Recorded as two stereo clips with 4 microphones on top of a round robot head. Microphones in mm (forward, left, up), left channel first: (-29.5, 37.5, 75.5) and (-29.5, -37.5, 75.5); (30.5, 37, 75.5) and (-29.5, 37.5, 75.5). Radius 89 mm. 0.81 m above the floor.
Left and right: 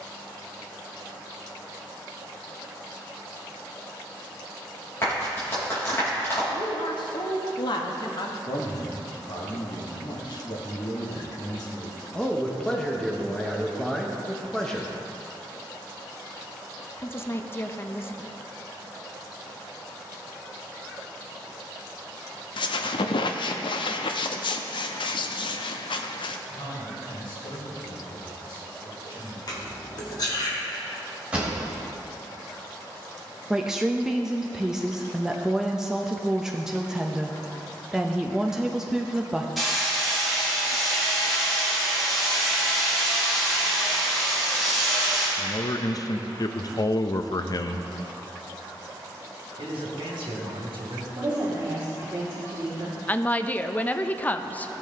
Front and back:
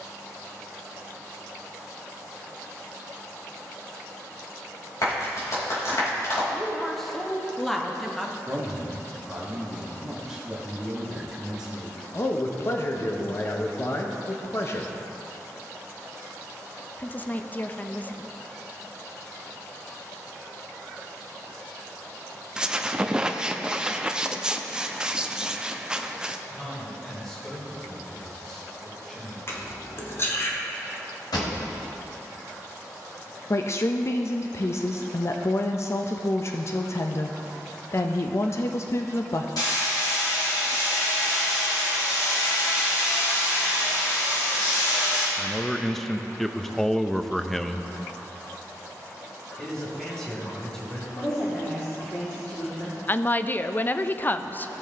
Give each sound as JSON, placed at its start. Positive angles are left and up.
{"t": 5.0, "sound": "a clap", "azimuth_deg": 30, "distance_m": 3.5}
{"t": 6.5, "sound": "a woman speaking", "azimuth_deg": 85, "distance_m": 1.2}
{"t": 8.5, "sound": "a man speaking", "azimuth_deg": 100, "distance_m": 2.5}
{"t": 12.1, "sound": "a man speaking", "azimuth_deg": 10, "distance_m": 0.9}
{"t": 17.0, "sound": "a woman speaking", "azimuth_deg": 50, "distance_m": 0.7}
{"t": 22.6, "sound": "a squeak", "azimuth_deg": 100, "distance_m": 0.6}
{"t": 26.5, "sound": "a man speaking", "azimuth_deg": 85, "distance_m": 3.5}
{"t": 29.5, "sound": "cutlery clinking", "azimuth_deg": 45, "distance_m": 1.4}
{"t": 31.3, "sound": "a pop", "azimuth_deg": -15, "distance_m": 2.0}
{"t": 33.5, "sound": "a woman speaking", "azimuth_deg": -10, "distance_m": 0.6}
{"t": 39.6, "sound": "hammering", "azimuth_deg": 0, "distance_m": 3.5}
{"t": 45.4, "sound": "a man speaking", "azimuth_deg": 85, "distance_m": 0.5}
{"t": 49.6, "sound": "a man speaking", "azimuth_deg": -75, "distance_m": 2.0}
{"t": 51.2, "sound": "a woman speaking", "azimuth_deg": -40, "distance_m": 2.0}
{"t": 53.1, "sound": "a woman speaking", "azimuth_deg": 35, "distance_m": 0.5}